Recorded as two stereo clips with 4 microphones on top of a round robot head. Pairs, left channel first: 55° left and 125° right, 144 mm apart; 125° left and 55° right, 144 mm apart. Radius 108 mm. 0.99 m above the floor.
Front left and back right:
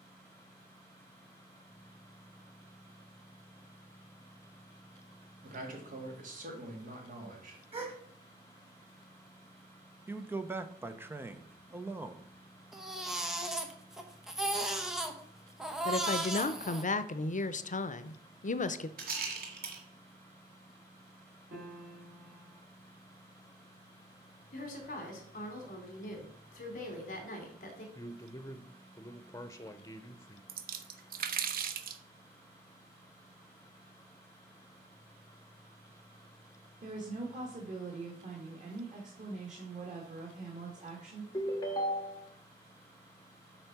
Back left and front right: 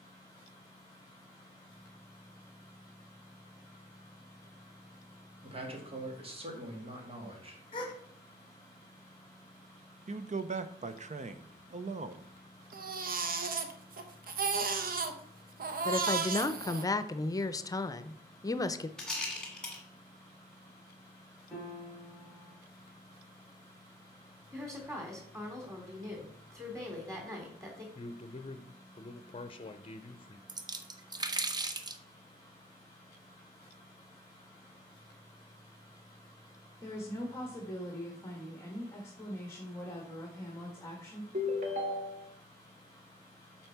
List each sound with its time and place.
5.4 s a man speaking: 100° right, 2.5 m
7.7 s a gasp: straight behind, 1.8 m
10.1 s a man speaking: 55° right, 0.8 m
12.7 s a baby crying: 40° right, 1.0 m
15.8 s a woman speaking: 65° left, 0.6 m
19.0 s a rattle: 145° right, 1.5 m
21.5 s a piano: 145° right, 2.5 m
24.5 s a woman speaking: 20° left, 3 m
27.9 s a man speaking: 110° left, 0.7 m
30.5 s a splash: 115° right, 0.7 m
36.8 s a woman speaking: 160° right, 1.7 m
41.3 s a ringtone: 10° right, 1.0 m